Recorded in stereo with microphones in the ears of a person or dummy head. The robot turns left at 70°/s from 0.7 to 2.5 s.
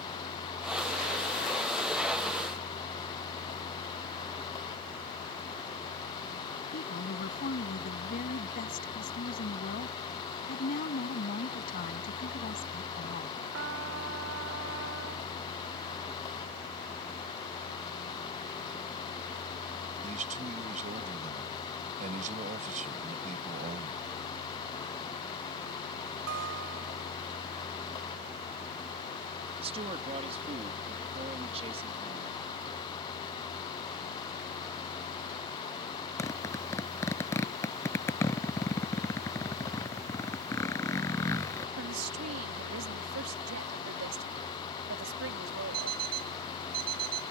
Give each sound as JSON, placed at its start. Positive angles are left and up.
{"t": 6.7, "sound": "a woman speaking", "side_deg": 50}
{"t": 13.5, "sound": "a trumpet", "side_deg": -85}
{"t": 20.0, "sound": "a man speaking", "side_deg": -45}
{"t": 26.3, "sound": "a guitar", "side_deg": -65}
{"t": 29.6, "sound": "a man speaking", "side_deg": -35}
{"t": 36.2, "sound": "a zipper", "side_deg": 20}
{"t": 41.8, "sound": "a woman speaking", "side_deg": -75}
{"t": 45.7, "sound": "an alarm clock", "side_deg": -55}